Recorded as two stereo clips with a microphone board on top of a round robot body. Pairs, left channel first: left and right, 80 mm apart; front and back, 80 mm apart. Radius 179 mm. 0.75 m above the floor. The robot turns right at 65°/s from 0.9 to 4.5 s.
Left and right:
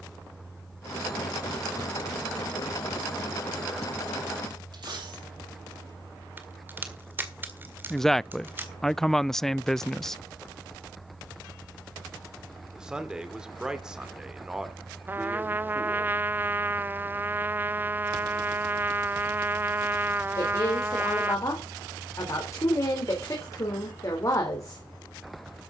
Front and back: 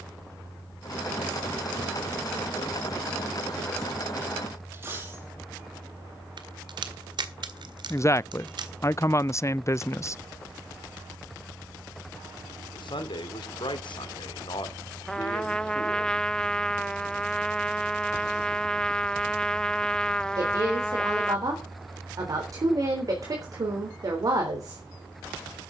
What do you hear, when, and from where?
4.7 s a dropped coin: 120° right, 6.5 m
6.4 s a crack: 155° right, 1.9 m
7.9 s a woman speaking: 10° left, 0.5 m
12.8 s a man speaking: 10° right, 2 m
15.1 s a trumpet: 65° right, 0.7 m
20.4 s a woman speaking: 140° left, 3.5 m